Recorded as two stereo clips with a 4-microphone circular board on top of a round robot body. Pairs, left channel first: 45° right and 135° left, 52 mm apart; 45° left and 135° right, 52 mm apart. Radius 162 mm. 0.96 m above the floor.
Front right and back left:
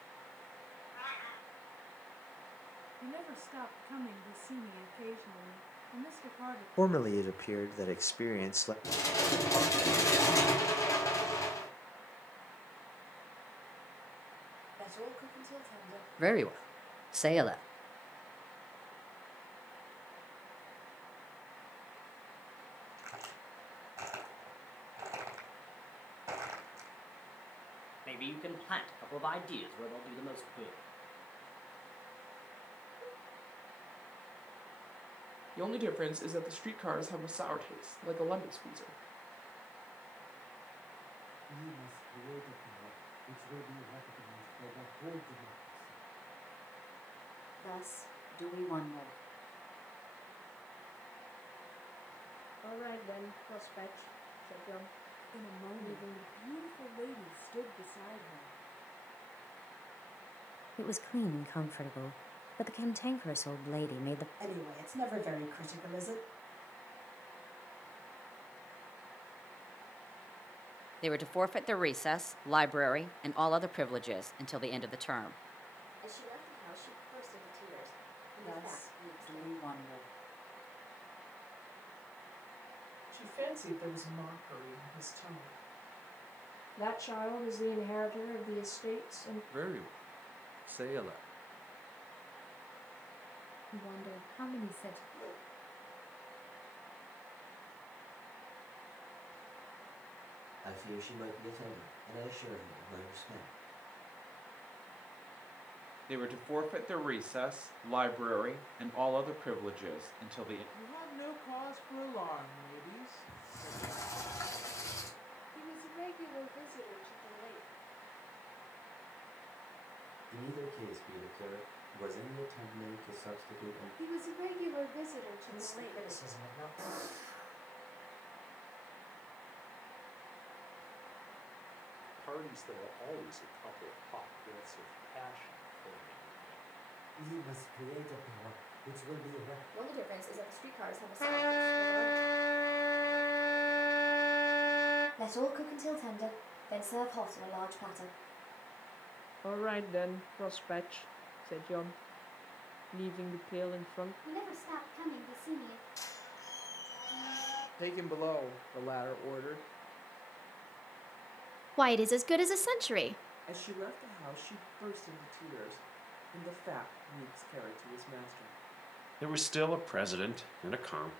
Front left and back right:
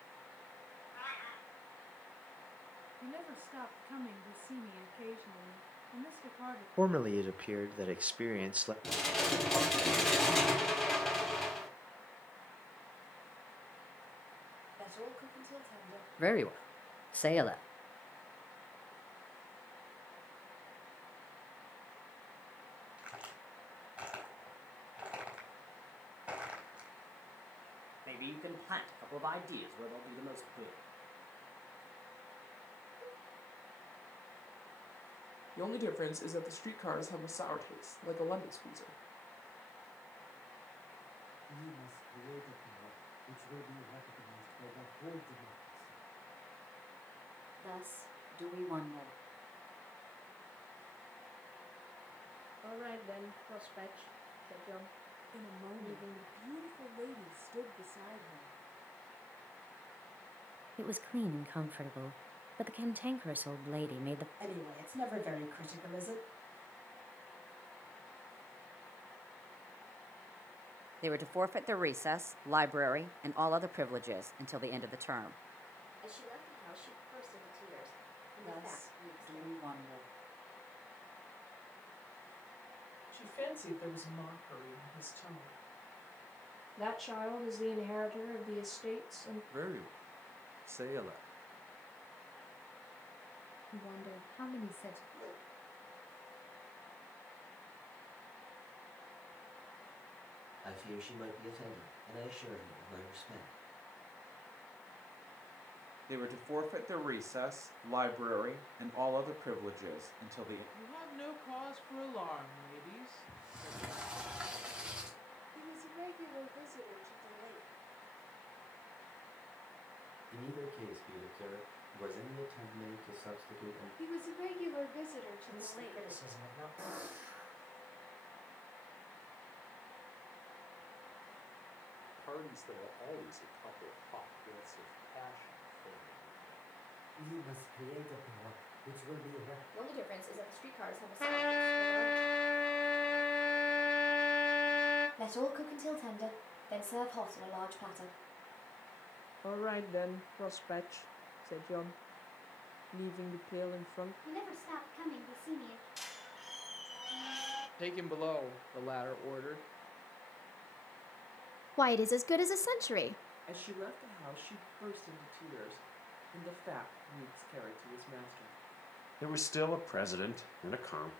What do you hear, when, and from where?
0.9 s a cat meowing: 5° right, 1.1 m
3.0 s a woman speaking: 175° left, 1.9 m
6.8 s a man speaking: 70° right, 1.0 m
8.8 s dishes clattering: 40° right, 2.5 m
14.8 s a woman speaking: 175° left, 3.5 m
16.2 s a man speaking: 65° left, 0.9 m
23.0 s a crack: 155° left, 4.5 m
28.1 s a man speaking: 110° right, 1.6 m
33.0 s a cowbell: 130° left, 3.5 m
35.6 s a woman speaking: 65° left, 1.7 m
41.5 s a man speaking: 85° left, 2.5 m
47.6 s a woman speaking: 85° right, 2.5 m
52.6 s a woman speaking: 70° right, 1.3 m
55.3 s a woman speaking: 95° right, 2 m
60.8 s a woman speaking: 80° right, 0.6 m
64.4 s a woman speaking: 170° left, 3.5 m
71.0 s a woman speaking: 125° right, 0.6 m
76.0 s a woman speaking: 155° left, 3 m
78.4 s a woman speaking: 95° right, 3 m
83.1 s a woman speaking: 100° left, 3.5 m
86.8 s a woman speaking: 40° right, 1.9 m
89.5 s a man speaking: 170° right, 1.0 m
93.7 s a woman speaking: 5° left, 1.4 m
95.1 s a whoosh: 100° right, 3.5 m
100.6 s a man speaking: 145° left, 4 m
106.1 s a woman speaking: 155° right, 1.6 m
110.7 s a woman speaking: 30° right, 1.6 m
113.3 s a sliding door: 60° right, 2 m
115.5 s a woman speaking: 105° right, 3 m
120.3 s a man speaking: 160° left, 4 m
124.0 s a woman speaking: 110° left, 3.5 m
125.5 s a man speaking: 75° right, 3.5 m
126.8 s a gunshot: 170° left, 3 m
132.0 s a man speaking: 35° left, 1.8 m
137.2 s a man speaking: 165° left, 3.5 m
139.7 s a woman speaking: 110° left, 3 m
141.2 s a trumpet: 30° right, 1.5 m
145.2 s a woman speaking: 15° right, 2.5 m
149.4 s a woman speaking: 25° left, 0.6 m
154.2 s a woman speaking: 115° left, 3.5 m
156.0 s a squeak: 50° right, 0.5 m
157.8 s a woman speaking: 25° right, 1.0 m
161.8 s a woman speaking: 50° left, 0.7 m
163.5 s a woman speaking: 170° left, 2.5 m
169.2 s a man speaking: 50° left, 1.3 m